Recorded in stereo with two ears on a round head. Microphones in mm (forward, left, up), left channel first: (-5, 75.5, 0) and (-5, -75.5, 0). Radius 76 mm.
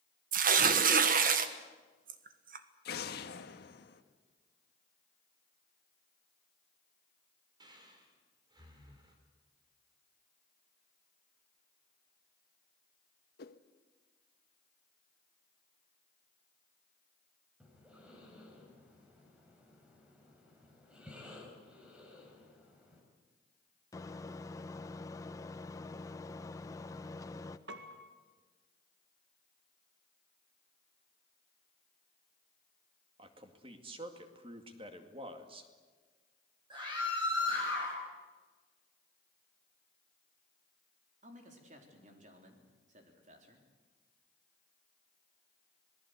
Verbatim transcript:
A complete circuit proved that it was. I'll make a suggestion, young gentleman, said the professor.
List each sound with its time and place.
0.3 s tearing paper: 50° right (ahead or behind), 1.4 m
2.9 s an explosion: 65° left (ahead or behind), 1.6 m
7.6 s breathing: 25° right (ahead or behind), 4 m
13.4 s a whoosh: 60° left (ahead or behind), 1.1 m
17.6 s breathing: 5° right (ahead or behind), 5.5 m
23.9 s a microwave: 20° left (ahead or behind), 0.8 m
27.7 s a piano: 70° right (ahead or behind), 1.9 m
33.2 s a man speaking: 30° right (ahead or behind), 2 m
36.7 s a scream: 30° right (ahead or behind), 7.5 m
41.2 s a man speaking: 45° right (ahead or behind), 4 m